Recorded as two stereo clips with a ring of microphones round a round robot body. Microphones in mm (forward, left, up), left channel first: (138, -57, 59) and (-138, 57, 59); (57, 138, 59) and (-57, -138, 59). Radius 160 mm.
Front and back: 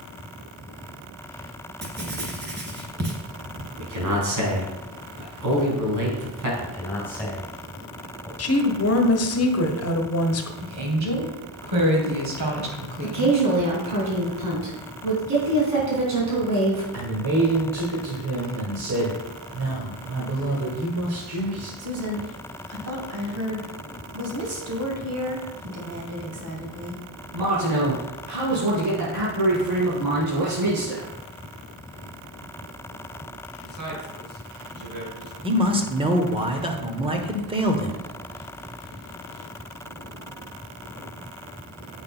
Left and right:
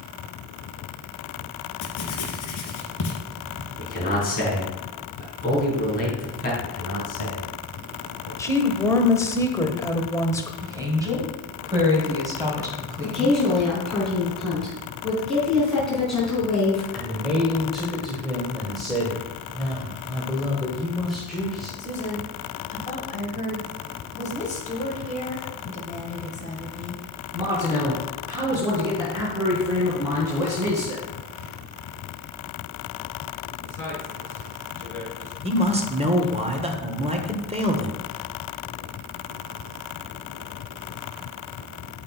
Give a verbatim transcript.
We cannot say, only relate the fact, cannot say. She'd worm a secret out of one's angel? Queried the astonished McLean. Occasionally our parting punt would give the effect of a gentle wave. And the maiden took it to him and said, "Now, my beloved, you must choose." Susan, I thought I heard, was Miss Stewart here? He demanded excitedly. Martineau, how is one to get that apparent frame of mind to Westminster? He must know why the home life had failed him.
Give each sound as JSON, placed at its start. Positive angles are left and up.
{"t": 1.8, "sound": "writing", "azimuth_deg": 100, "distance_m": 2.5}
{"t": 3.8, "sound": "a man speaking", "azimuth_deg": 130, "distance_m": 3.5}
{"t": 6.6, "sound": "a man speaking", "azimuth_deg": 60, "distance_m": 2.5}
{"t": 8.4, "sound": "a woman speaking", "azimuth_deg": -10, "distance_m": 1.3}
{"t": 10.6, "sound": "a woman speaking", "azimuth_deg": 170, "distance_m": 3.0}
{"t": 13.0, "sound": "a woman speaking", "azimuth_deg": 155, "distance_m": 4.0}
{"t": 16.9, "sound": "a man speaking", "azimuth_deg": 160, "distance_m": 1.9}
{"t": 21.8, "sound": "a woman speaking", "azimuth_deg": 130, "distance_m": 2.5}
{"t": 27.3, "sound": "a man speaking", "azimuth_deg": 165, "distance_m": 4.0}
{"t": 33.6, "sound": "a man speaking", "azimuth_deg": 150, "distance_m": 5.0}
{"t": 35.4, "sound": "a man speaking", "azimuth_deg": -150, "distance_m": 1.2}